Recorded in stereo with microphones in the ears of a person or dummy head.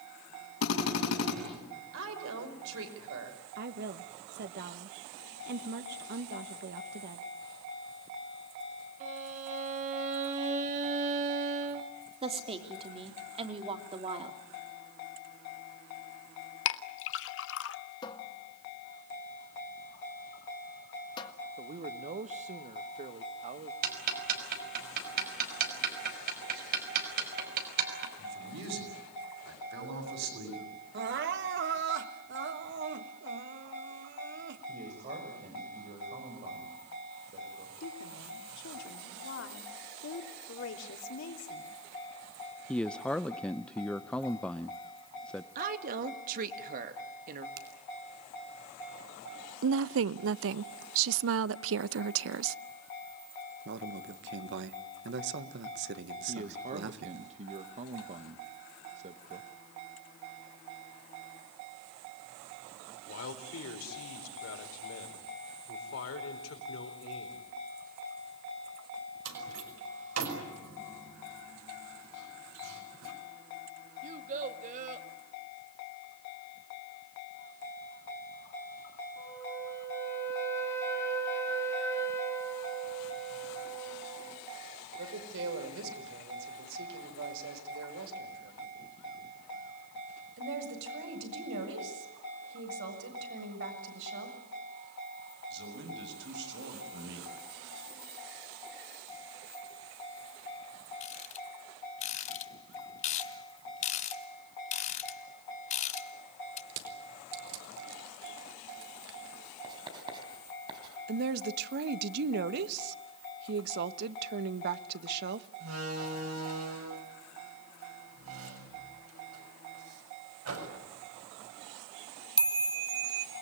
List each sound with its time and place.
0.6 s a drill: 85° left, 6 m
1.9 s a woman speaking: 75° right (ahead or behind), 5 m
3.6 s a woman speaking: 55° right (ahead or behind), 1.4 m
9.0 s a violin: 45° right (ahead or behind), 3 m
12.2 s a woman speaking: 25° right (ahead or behind), 2.5 m
16.6 s a clink: 70° left (ahead or behind), 1.2 m
18.0 s a cupboard door: 25° left (ahead or behind), 1.7 m
21.6 s a man speaking: 35° right (ahead or behind), 1.2 m
23.8 s ticking: 55° right (ahead or behind), 5.5 m
28.2 s a man speaking: 70° right (ahead or behind), 8 m
30.9 s crying: 60° right (ahead or behind), 1.7 m
34.7 s a man speaking: 45° right (ahead or behind), 7 m
37.8 s a woman speaking: 75° left (ahead or behind), 2.5 m
42.7 s a man speaking: 5° left (ahead or behind), 0.6 m
45.5 s a woman speaking: 50° right (ahead or behind), 1.9 m
47.6 s a finger snap: 65° right (ahead or behind), 5.5 m
49.6 s a woman speaking: 70° right (ahead or behind), 0.7 m
53.6 s a man speaking: 65° right (ahead or behind), 1.4 m
56.3 s a man speaking: 40° right (ahead or behind), 1.2 m
63.1 s a man speaking: 80° left, 5 m
69.2 s a door slam: 90° right, 5.5 m
74.0 s a child speaking: 45° right (ahead or behind), 1.8 m
79.2 s a flute: 15° left (ahead or behind), 4.5 m
85.0 s a man speaking: 75° right (ahead or behind), 6 m
90.4 s a woman speaking: 70° right (ahead or behind), 7.5 m
95.5 s a man speaking: 65° right (ahead or behind), 6.5 m
101.0 s a rattle: 45° left (ahead or behind), 1.6 m
106.7 s crushing: 70° right (ahead or behind), 4.5 m
109.6 s writing: 30° right (ahead or behind), 4 m
111.1 s a woman speaking: 60° right (ahead or behind), 1.0 m
115.6 s a door slam: 90° right, 6 m
122.4 s a chime: 30° right (ahead or behind), 2.0 m